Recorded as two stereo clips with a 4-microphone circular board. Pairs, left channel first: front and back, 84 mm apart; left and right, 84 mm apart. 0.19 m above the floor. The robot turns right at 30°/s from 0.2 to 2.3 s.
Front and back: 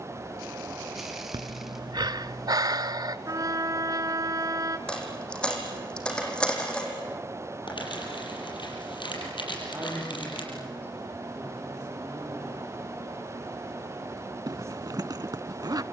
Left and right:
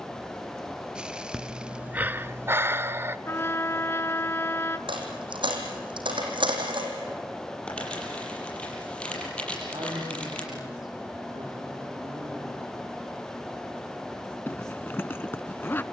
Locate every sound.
1.3 s breathing: 175° right, 0.6 m; by 3.2 s 150° right, 0.6 m
3.3 s a trumpet: 145° left, 1.1 m
4.9 s a dropped coin: 80° right, 4 m
7.7 s crumpling: 15° left, 6 m
9.7 s a woman speaking: 115° right, 8 m
14.5 s a zipper: 150° left, 0.7 m